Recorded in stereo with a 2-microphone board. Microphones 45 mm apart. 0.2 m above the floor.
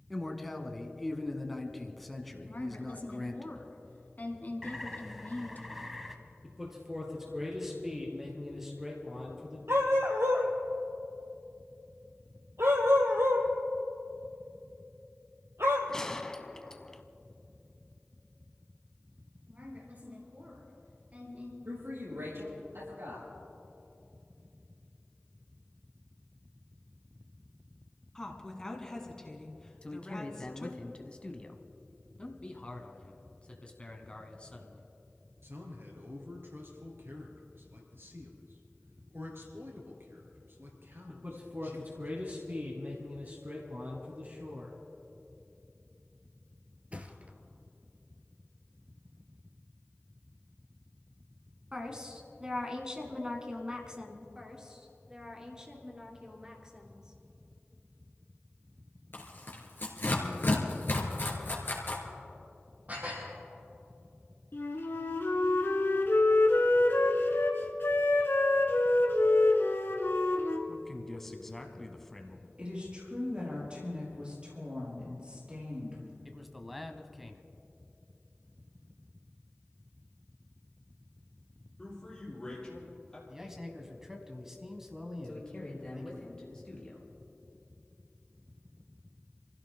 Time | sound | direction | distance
0.1 | a man speaking | centre (ahead or behind) | 1.4 m
2.5 | a woman speaking | 40° left (ahead or behind) | 2 m
4.6 | a bird | 5° right (ahead or behind) | 1.3 m
6.4 | a man speaking | 5° right (ahead or behind) | 3.5 m
9.7 | a dog barking | 85° right | 2 m
15.9 | a gunshot | 15° left (ahead or behind) | 0.7 m
19.5 | a woman speaking | 35° right (ahead or behind) | 4 m
21.6 | a man speaking | 75° right (ahead or behind) | 6 m
28.1 | a woman speaking | 15° left (ahead or behind) | 2 m
29.8 | a man speaking | 25° left (ahead or behind) | 1.1 m
32.2 | a man speaking | 25° left (ahead or behind) | 1.8 m
35.4 | a man speaking | 65° right (ahead or behind) | 3 m
41.1 | a man speaking | 45° right (ahead or behind) | 2.0 m
46.9 | a thud | 35° right (ahead or behind) | 1.2 m
51.7 | a woman speaking | 20° right (ahead or behind) | 1.8 m
54.4 | a woman speaking | 15° right (ahead or behind) | 3 m
59.1 | tearing paper | 55° left (ahead or behind) | 3 m
62.9 | dishes clattering | 40° right (ahead or behind) | 5 m
64.5 | a flute | 60° left (ahead or behind) | 1.4 m
70.7 | a man speaking | 5° left (ahead or behind) | 1.5 m
72.6 | a woman speaking | 25° right (ahead or behind) | 5 m
76.2 | a man speaking | centre (ahead or behind) | 1.0 m
81.8 | a man speaking | 20° left (ahead or behind) | 6.5 m
83.3 | a man speaking | 10° right (ahead or behind) | 1.8 m
85.2 | a man speaking | 20° left (ahead or behind) | 4.5 m